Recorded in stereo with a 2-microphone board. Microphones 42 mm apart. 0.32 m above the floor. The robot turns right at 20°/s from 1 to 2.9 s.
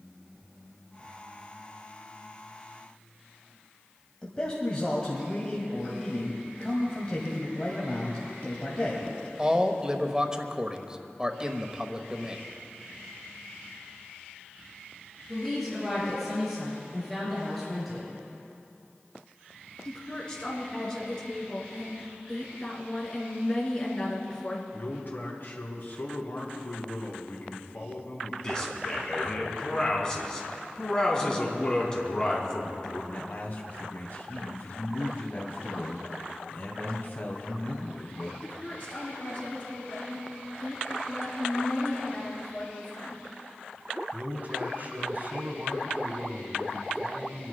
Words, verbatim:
The best results in reading or eating come from taking the right amount day by day. All LibriVox recordings are in the public domain. The Lees arrived at Sunnyside and found the house rented. He perched on the edge of the table and ate that one and many another before. No track shows so remarkably well we can follow them with this beggar carouses. Carouse is a word derived from the word. Now as for the great heat, he moved it out forward, and then fell immediately. He perched on the edge of the table and ate that one and many another before. No track shows so remarkably well we can follow them.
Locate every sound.
4.2 s a man speaking: 25° left (ahead or behind), 2.5 m
9.4 s a man speaking: 20° right (ahead or behind), 1.1 m
15.3 s a woman speaking: 5° left (ahead or behind), 6.5 m
19.9 s a woman speaking: 20° left (ahead or behind), 3.5 m
24.7 s a man speaking: 55° left (ahead or behind), 3.5 m
28.4 s a man speaking: 20° left (ahead or behind), 3.5 m
33.1 s a man speaking: 50° left (ahead or behind), 3 m
38.4 s a woman speaking: 40° left (ahead or behind), 5 m
44.1 s a man speaking: 45° right (ahead or behind), 2 m